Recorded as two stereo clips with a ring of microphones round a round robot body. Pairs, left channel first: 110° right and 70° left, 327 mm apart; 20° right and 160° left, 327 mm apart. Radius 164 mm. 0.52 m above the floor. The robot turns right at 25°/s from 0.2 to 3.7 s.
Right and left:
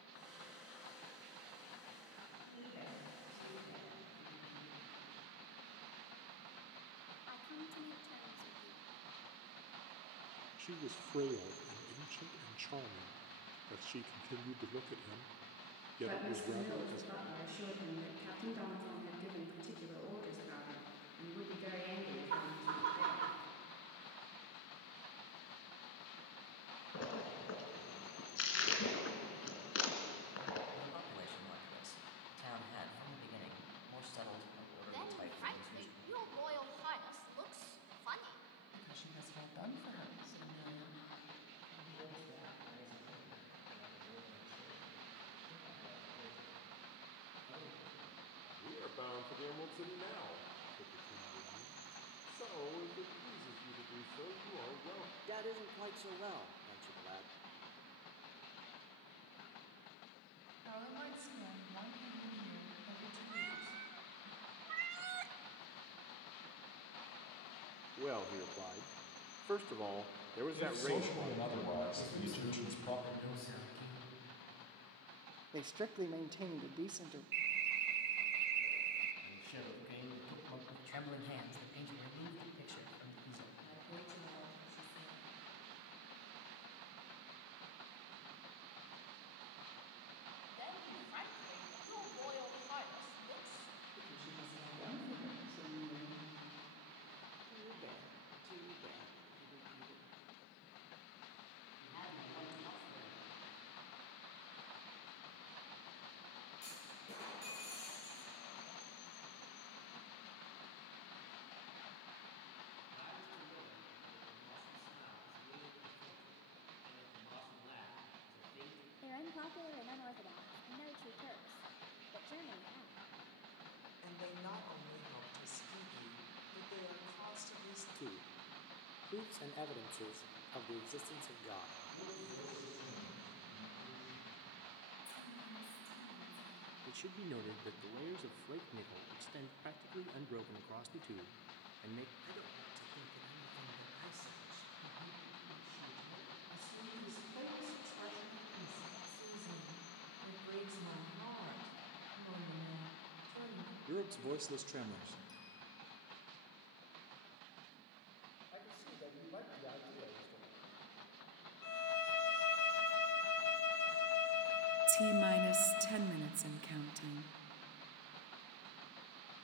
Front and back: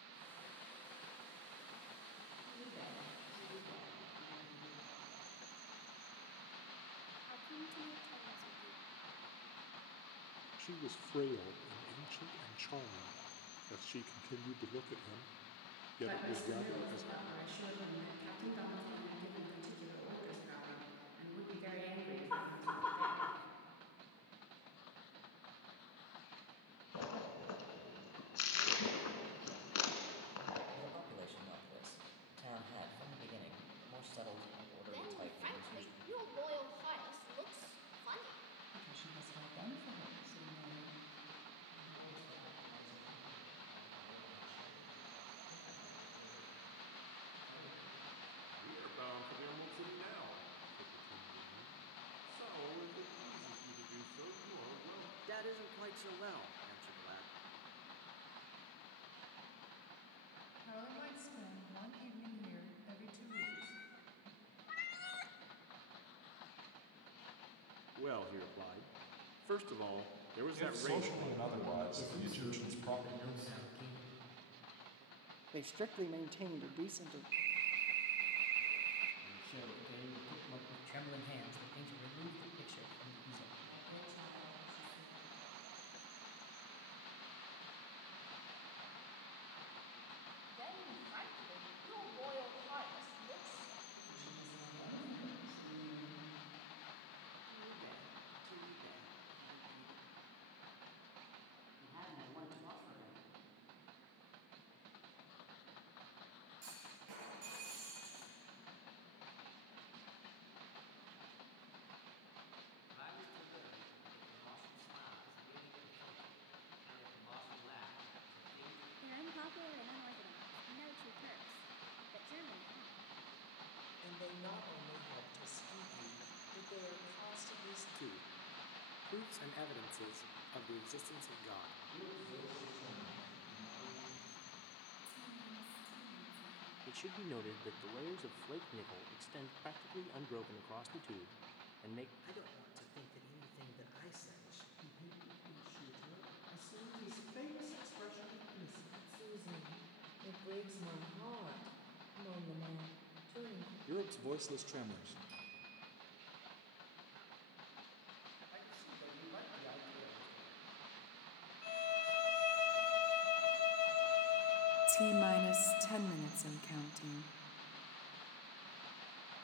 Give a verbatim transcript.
I come to make terms with you. She was frail and ancient and charming as she continued to look at him, yet it was rather as... I assured him that Captain Donaldson had given particular orders about him and would be very angry if he was not there. With a population like this, the town had, from the beginning, more settled and orderly type. Then, frankly, your royal highness looks funny. Because she was her own for her, so no. We are bound for the Emerald City now, said the King of the So, if it pleases you to do so, you are welcome. That isn't quite so well, answered the lad. Paula might spend one evening a year every two weeks. Well, he replied, first of all, there was that social and otherwise the Egyptians property. They strictly maintained a decent... And showed Gay would pick him up with trembling hands and painted a removed picture from the easel. Then, frankly, your royal highness looks... They're unpopular and unorthodox, no two Turks, but generally not. And they not only help Tuskegee, but they are constantly two proofs and evidences of the existence of God. It should be noted that the layers of flake nickel extend practically unbroken across the tube and make... I don't want to think that anything that I say assumes his famous expression of peace. Susan, it breaks my heart. No, no, no. Europe's voiceless tremors. I can see that you like the idea. T minus ten minutes and counting.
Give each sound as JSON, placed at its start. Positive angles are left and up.
{"t": 2.4, "sound": "a woman speaking", "azimuth_deg": -115, "distance_m": 8.5}
{"t": 7.3, "sound": "a woman speaking", "azimuth_deg": -85, "distance_m": 1.6}
{"t": 10.6, "sound": "a man speaking", "azimuth_deg": 20, "distance_m": 0.7}
{"t": 16.0, "sound": "a woman speaking", "azimuth_deg": 150, "distance_m": 7.0}
{"t": 22.3, "sound": "laughter", "azimuth_deg": 55, "distance_m": 1.0}
{"t": 26.9, "sound": "a splash", "azimuth_deg": -60, "distance_m": 3.0}
{"t": 30.7, "sound": "a man speaking", "azimuth_deg": -130, "distance_m": 3.0}
{"t": 34.9, "sound": "a woman speaking", "azimuth_deg": 90, "distance_m": 1.8}
{"t": 38.7, "sound": "a woman speaking", "azimuth_deg": -130, "distance_m": 3.0}
{"t": 41.7, "sound": "a man speaking", "azimuth_deg": 145, "distance_m": 6.0}
{"t": 48.6, "sound": "a man speaking", "azimuth_deg": 175, "distance_m": 1.6}
{"t": 55.3, "sound": "a man speaking", "azimuth_deg": 130, "distance_m": 0.9}
{"t": 60.6, "sound": "a woman speaking", "azimuth_deg": 40, "distance_m": 4.0}
{"t": 63.3, "sound": "a cat meowing", "azimuth_deg": 35, "distance_m": 0.7}
{"t": 68.0, "sound": "a man speaking", "azimuth_deg": 150, "distance_m": 0.9}
{"t": 70.5, "sound": "a man speaking", "azimuth_deg": 175, "distance_m": 3.5}
{"t": 72.0, "sound": "a man speaking", "azimuth_deg": -115, "distance_m": 7.0}
{"t": 75.5, "sound": "a man speaking", "azimuth_deg": 120, "distance_m": 0.6}
{"t": 77.3, "sound": "an alarm", "azimuth_deg": 125, "distance_m": 1.2}
{"t": 79.2, "sound": "a man speaking", "azimuth_deg": -100, "distance_m": 3.5}
{"t": 80.7, "sound": "a man speaking", "azimuth_deg": -85, "distance_m": 2.5}
{"t": 83.6, "sound": "a woman speaking", "azimuth_deg": 175, "distance_m": 7.0}
{"t": 90.5, "sound": "a woman speaking", "azimuth_deg": -120, "distance_m": 3.5}
{"t": 94.0, "sound": "a woman speaking", "azimuth_deg": 155, "distance_m": 9.5}
{"t": 97.5, "sound": "a woman speaking", "azimuth_deg": 135, "distance_m": 1.4}
{"t": 101.8, "sound": "a woman speaking", "azimuth_deg": -125, "distance_m": 5.5}
{"t": 106.6, "sound": "a clunk", "azimuth_deg": 175, "distance_m": 9.5}
{"t": 112.9, "sound": "a man speaking", "azimuth_deg": -40, "distance_m": 5.5}
{"t": 119.0, "sound": "a woman speaking", "azimuth_deg": 180, "distance_m": 0.9}
{"t": 124.0, "sound": "a woman speaking", "azimuth_deg": -75, "distance_m": 2.0}
{"t": 128.0, "sound": "a man speaking", "azimuth_deg": -45, "distance_m": 1.0}
{"t": 131.9, "sound": "a man speaking", "azimuth_deg": -105, "distance_m": 9.5}
{"t": 135.1, "sound": "a woman speaking", "azimuth_deg": -90, "distance_m": 6.0}
{"t": 136.9, "sound": "a man speaking", "azimuth_deg": 70, "distance_m": 0.7}
{"t": 142.2, "sound": "a man speaking", "azimuth_deg": 35, "distance_m": 1.8}
{"t": 144.8, "sound": "a woman speaking", "azimuth_deg": 40, "distance_m": 3.5}
{"t": 148.9, "sound": "a woman speaking", "azimuth_deg": 85, "distance_m": 2.0}
{"t": 153.9, "sound": "a man speaking", "azimuth_deg": 110, "distance_m": 1.0}
{"t": 155.3, "sound": "a clink", "azimuth_deg": 170, "distance_m": 5.5}
{"t": 158.5, "sound": "a man speaking", "azimuth_deg": 175, "distance_m": 2.5}
{"t": 161.6, "sound": "a violin", "azimuth_deg": -55, "distance_m": 1.7}
{"t": 164.9, "sound": "a woman speaking", "azimuth_deg": 50, "distance_m": 0.7}